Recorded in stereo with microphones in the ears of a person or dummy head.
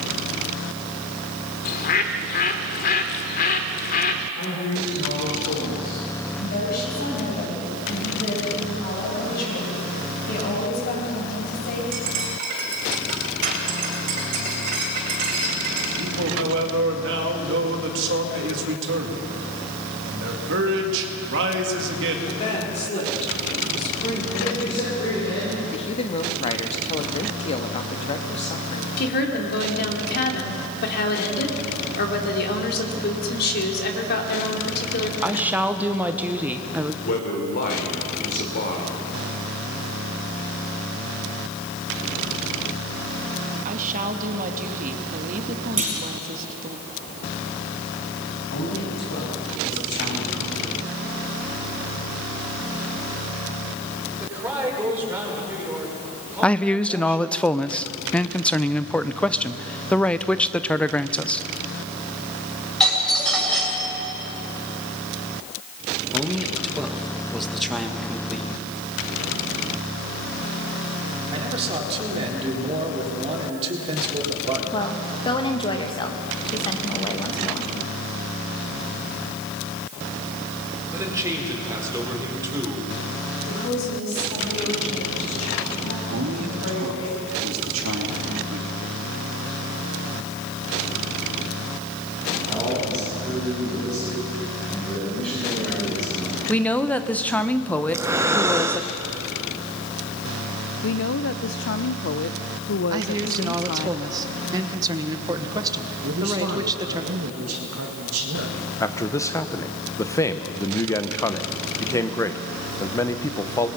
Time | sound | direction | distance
1.6 | a bird | 30° left (ahead or behind) | 1.0 m
4.3 | a man speaking | 75° left (ahead or behind) | 6 m
6.4 | a woman speaking | 55° left (ahead or behind) | 8.5 m
11.9 | cutlery clinking | 50° right (ahead or behind) | 4 m
16.0 | a man speaking | 70° right (ahead or behind) | 2.5 m
22.3 | a woman speaking | 40° left (ahead or behind) | 4 m
24.3 | a man speaking | 55° left (ahead or behind) | 7 m
25.7 | a man speaking | 35° left (ahead or behind) | 1.6 m
29.0 | a woman speaking | 60° left (ahead or behind) | 3 m
35.2 | a woman speaking | 10° right (ahead or behind) | 1.2 m
37.0 | a man speaking | 50° left (ahead or behind) | 3.5 m
43.6 | a woman speaking | 45° right (ahead or behind) | 1.6 m
45.8 | a clunk | 40° right (ahead or behind) | 2 m
48.5 | a man speaking | 55° left (ahead or behind) | 7 m
54.2 | a man speaking | 10° right (ahead or behind) | 6 m
56.4 | a man speaking | 5° left (ahead or behind) | 0.6 m
62.8 | a doorbell | 5° left (ahead or behind) | 7 m
66.1 | a man speaking | 5° left (ahead or behind) | 1.9 m
71.3 | a man speaking | 30° right (ahead or behind) | 3.5 m
74.7 | a woman speaking | 25° left (ahead or behind) | 1.7 m
80.9 | a man speaking | 15° right (ahead or behind) | 4 m
83.4 | a woman speaking | 70° left (ahead or behind) | 8 m
86.1 | a man speaking | 80° right | 3 m
92.5 | a man speaking | 5° left (ahead or behind) | 10 m
96.5 | a woman speaking | 5° left (ahead or behind) | 0.8 m
97.9 | breathing | 10° right (ahead or behind) | 0.8 m
100.8 | a woman speaking | 70° left (ahead or behind) | 0.6 m
102.9 | a man speaking | 15° right (ahead or behind) | 1.3 m
106.0 | a man speaking | 80° right | 1.7 m
108.8 | a man speaking | 20° left (ahead or behind) | 0.9 m